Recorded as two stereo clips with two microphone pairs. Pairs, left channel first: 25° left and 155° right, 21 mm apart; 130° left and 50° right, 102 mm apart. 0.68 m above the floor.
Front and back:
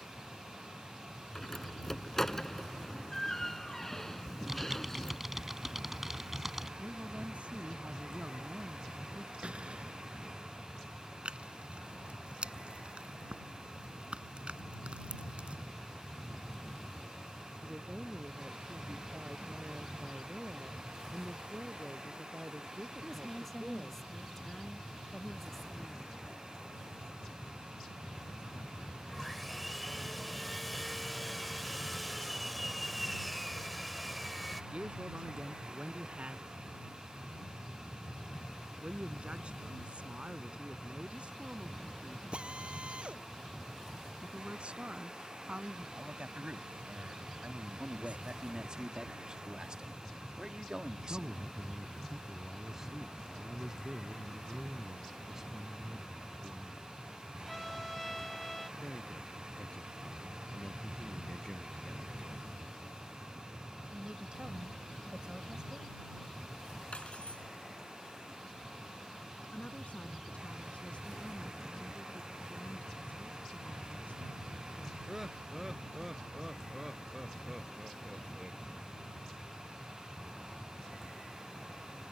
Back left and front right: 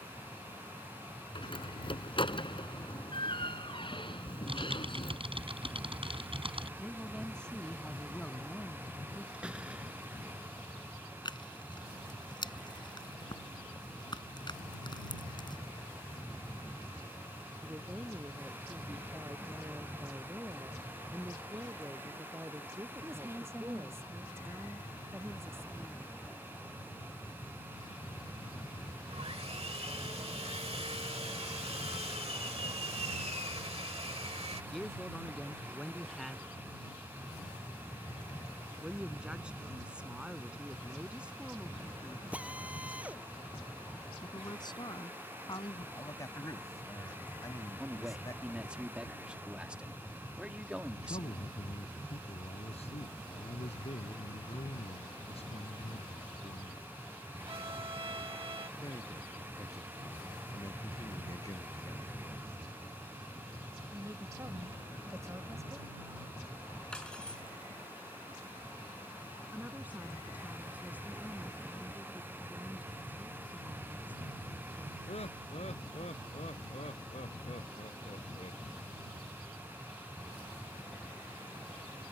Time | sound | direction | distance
1.4 | a door slam | 95° left | ?
4.3 | typing on a keyboard | 80° right | ?
6.8 | a man speaking | 150° right | ?
9.3 | a door slam | 130° right | ?
11.2 | tearing paper | 170° left | ?
17.6 | a woman speaking | 115° right | ?
23.0 | a woman speaking | 30° right | ?
29.1 | sawing | 65° right | ?
34.7 | a man speaking | 145° right | ?
38.8 | a woman speaking | 130° right | ?
42.3 | a drill | 130° right | ?
44.2 | a woman speaking | 175° left | ?
46.0 | a man speaking | 175° right | ?
47.8 | a man speaking | 125° right | ?
50.9 | a man speaking | 130° left | ?
57.5 | a violin | 55° right | ?
58.8 | a man speaking | 75° left | ?
63.9 | a woman speaking | 110° right | ?
66.9 | cutlery clinking | 50° left | ?
69.5 | a woman speaking | 25° left | ?
75.1 | laughter | 130° left | ?